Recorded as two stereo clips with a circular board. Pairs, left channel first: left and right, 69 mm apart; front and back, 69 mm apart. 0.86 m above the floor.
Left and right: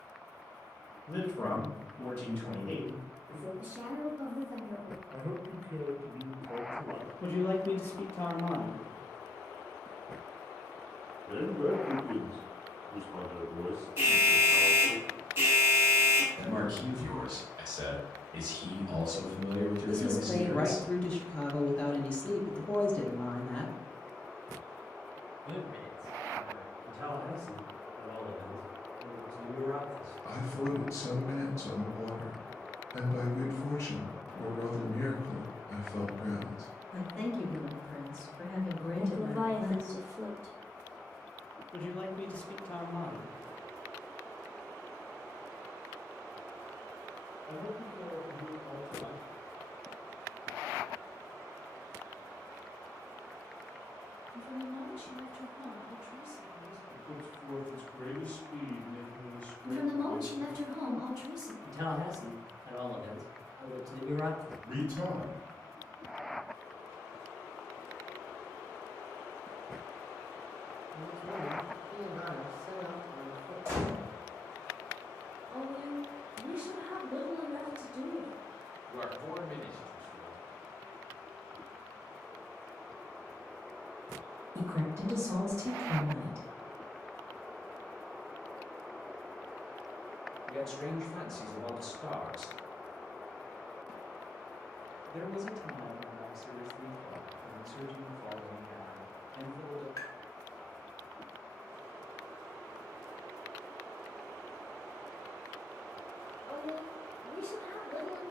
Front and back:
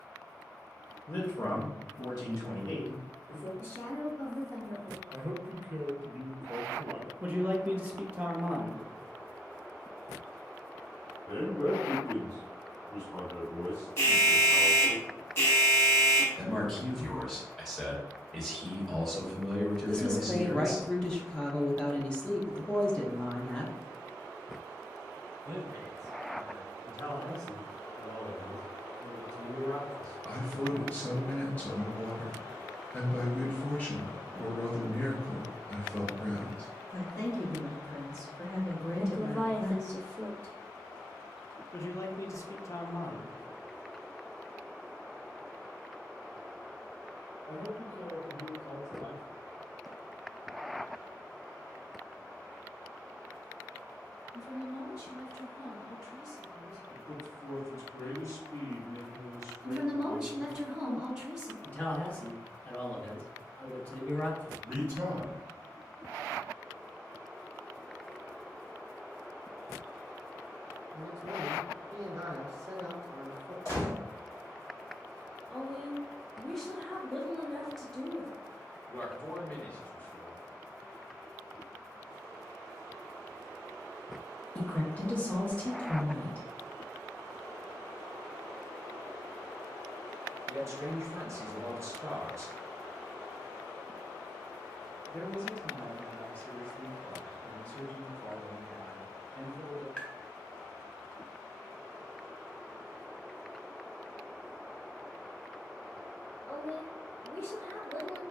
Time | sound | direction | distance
1.1 | a man speaking | 50° left | 0.6 m
3.6 | a woman speaking | 35° right | 1.0 m
5.1 | a man speaking | 135° right | 0.6 m
7.2 | a man speaking | 130° left | 0.8 m
11.3 | a man speaking | 50° right | 2.0 m
14.0 | an alarm | 40° right | 1.0 m
16.4 | a man speaking | 90° right | 1.1 m
19.9 | a woman speaking | 55° left | 0.5 m
25.4 | a man speaking | 170° right | 0.8 m
26.8 | a man speaking | 20° right | 1.8 m
30.2 | a man speaking | 60° left | 0.6 m
36.9 | a woman speaking | 5° right | 1.8 m
39.0 | a woman speaking | 60° right | 1.1 m
41.7 | a man speaking | 25° left | 0.5 m
47.4 | a man speaking | 5° right | 1.6 m
54.3 | a woman speaking | 20° right | 1.9 m
56.9 | a man speaking | 20° left | 1.3 m
59.6 | a woman speaking | 100° right | 1.0 m
61.6 | a man speaking | 60° right | 1.0 m
64.6 | a man speaking | 130° right | 1.1 m
70.9 | a man speaking | 145° right | 0.7 m
73.7 | a gunshot | 40° right | 1.8 m
75.5 | a woman speaking | 80° right | 0.7 m
78.9 | a man speaking | 40° left | 0.7 m
84.5 | a woman speaking | 60° right | 0.5 m
90.5 | a man speaking | 170° left | 0.8 m
95.1 | a woman speaking | 5° left | 0.8 m
100.0 | tapping | 75° left | 0.7 m
106.5 | a woman speaking | 30° left | 0.9 m